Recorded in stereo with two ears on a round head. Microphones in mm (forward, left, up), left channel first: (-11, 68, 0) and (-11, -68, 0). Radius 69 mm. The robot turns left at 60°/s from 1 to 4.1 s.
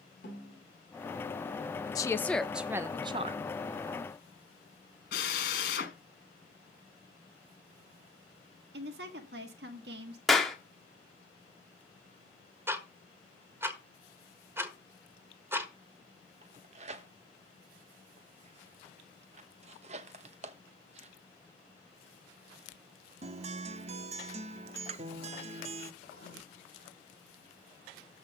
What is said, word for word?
She assert rather than charm. In the second place come games.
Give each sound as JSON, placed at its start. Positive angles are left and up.
{"t": 0.2, "sound": "a snare drum", "side_deg": 90, "distance_m": 5.5}
{"t": 1.9, "sound": "a woman speaking", "azimuth_deg": 30, "distance_m": 0.6}
{"t": 5.1, "sound": "a drill", "side_deg": 65, "distance_m": 5.5}
{"t": 8.7, "sound": "a woman speaking", "side_deg": -80, "distance_m": 1.7}
{"t": 10.3, "sound": "a clap", "side_deg": 0, "distance_m": 1.4}
{"t": 12.7, "sound": "ticking", "side_deg": -15, "distance_m": 1.3}
{"t": 16.4, "sound": "tearing paper", "side_deg": -45, "distance_m": 1.0}
{"t": 23.2, "sound": "a guitar", "side_deg": -45, "distance_m": 0.6}
{"t": 26.0, "sound": "writing", "side_deg": 60, "distance_m": 4.5}